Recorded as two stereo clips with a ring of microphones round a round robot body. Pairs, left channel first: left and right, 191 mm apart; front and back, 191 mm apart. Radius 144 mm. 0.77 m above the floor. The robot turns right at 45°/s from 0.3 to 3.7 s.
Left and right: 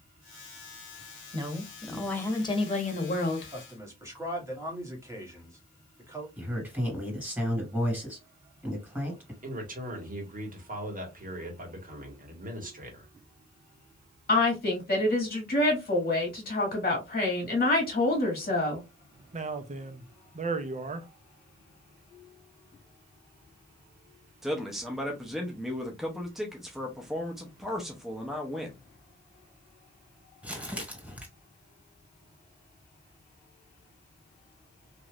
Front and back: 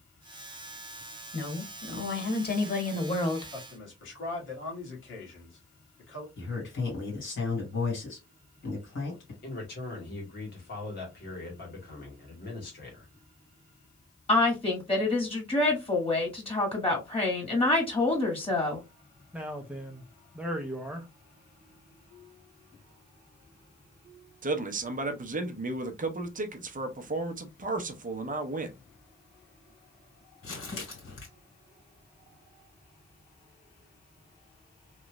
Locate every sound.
1.3 s a woman speaking: 25° right, 1.2 m; by 3.5 s 70° left, 1.2 m
3.5 s a man speaking: 25° right, 2 m; by 6.3 s 15° right, 2 m
6.4 s a man speaking: 10° right, 2.5 m
9.4 s a man speaking: 45° right, 1.6 m
14.3 s a woman speaking: 60° left, 2.0 m
19.3 s a man speaking: 100° right, 0.6 m
24.4 s a man speaking: 175° right, 0.6 m
30.4 s crumpling: 5° right, 2 m